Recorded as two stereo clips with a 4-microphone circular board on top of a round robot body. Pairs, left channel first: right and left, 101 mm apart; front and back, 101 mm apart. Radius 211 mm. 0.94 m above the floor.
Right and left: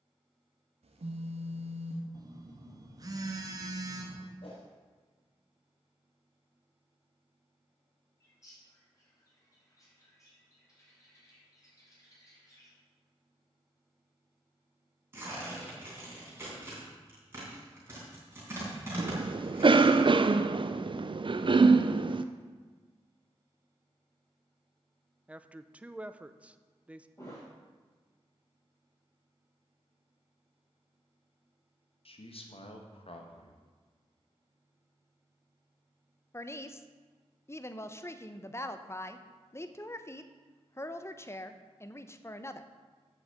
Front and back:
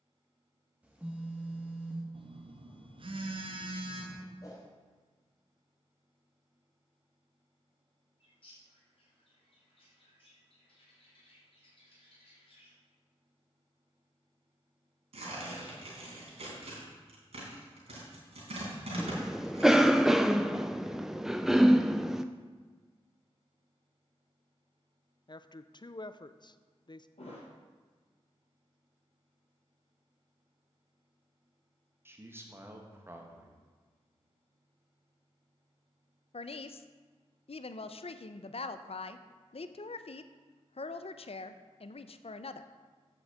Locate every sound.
0.8 s a phone buzzing: 105° left, 1.5 m
2.1 s a phone buzzing: 145° left, 1.2 m
4.4 s a whoosh: 60° right, 5 m
8.2 s a bird: 30° right, 3.5 m
15.1 s tearing paper: 160° left, 3 m
19.0 s a cough: 95° left, 0.6 m
25.3 s a woman speaking: 15° left, 0.7 m
27.2 s a thud: 25° right, 3.5 m
32.0 s a man speaking: 115° right, 1.6 m
36.3 s a woman speaking: 25° right, 0.6 m